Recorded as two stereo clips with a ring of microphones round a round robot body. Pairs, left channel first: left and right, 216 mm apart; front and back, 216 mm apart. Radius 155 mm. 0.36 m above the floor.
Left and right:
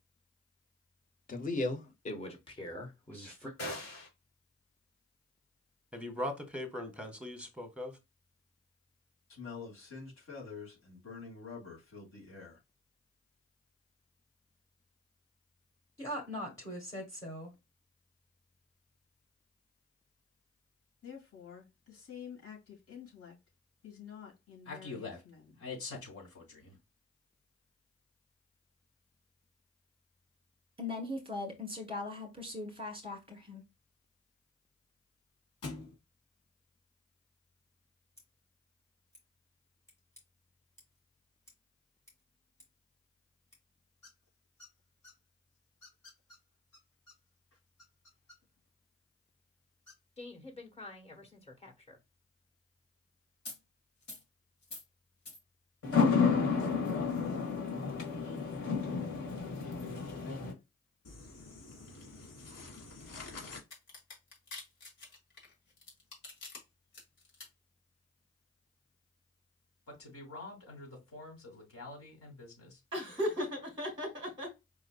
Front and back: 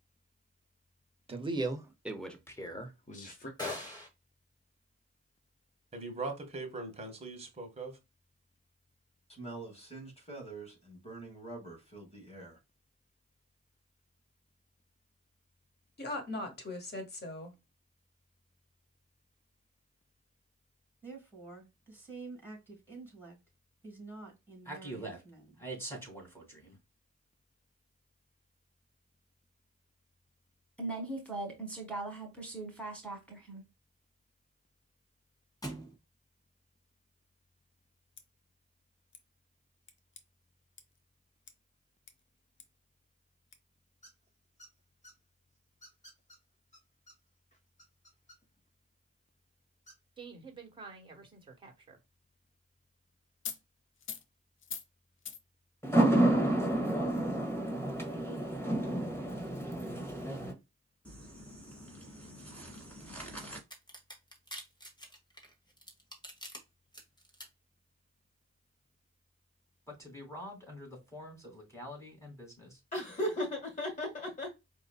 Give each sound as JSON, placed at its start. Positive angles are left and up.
{"t": 1.3, "sound": "a man speaking", "azimuth_deg": 125, "distance_m": 1.1}
{"t": 3.6, "sound": "a gunshot", "azimuth_deg": 70, "distance_m": 4.0}
{"t": 5.9, "sound": "a man speaking", "azimuth_deg": -170, "distance_m": 1.2}
{"t": 9.3, "sound": "a man speaking", "azimuth_deg": 60, "distance_m": 2.5}
{"t": 16.0, "sound": "a woman speaking", "azimuth_deg": 15, "distance_m": 1.6}
{"t": 21.0, "sound": "a woman speaking", "azimuth_deg": 80, "distance_m": 3.5}
{"t": 24.6, "sound": "a man speaking", "azimuth_deg": 80, "distance_m": 3.0}
{"t": 30.8, "sound": "a woman speaking", "azimuth_deg": -80, "distance_m": 1.3}
{"t": 35.6, "sound": "a thud", "azimuth_deg": 75, "distance_m": 1.8}
{"t": 38.2, "sound": "scissors", "azimuth_deg": 15, "distance_m": 0.8}
{"t": 44.0, "sound": "a squeak", "azimuth_deg": 55, "distance_m": 3.0}
{"t": 50.2, "sound": "a woman speaking", "azimuth_deg": 130, "distance_m": 1.6}
{"t": 53.5, "sound": "a dropped coin", "azimuth_deg": 35, "distance_m": 0.7}
{"t": 55.8, "sound": "a door slam", "azimuth_deg": 80, "distance_m": 1.5}
{"t": 61.0, "sound": "crumpling", "azimuth_deg": 85, "distance_m": 2.0}
{"t": 63.7, "sound": "a crack", "azimuth_deg": 65, "distance_m": 1.8}
{"t": 69.9, "sound": "a man speaking", "azimuth_deg": 75, "distance_m": 3.0}
{"t": 72.9, "sound": "laughter", "azimuth_deg": -35, "distance_m": 1.3}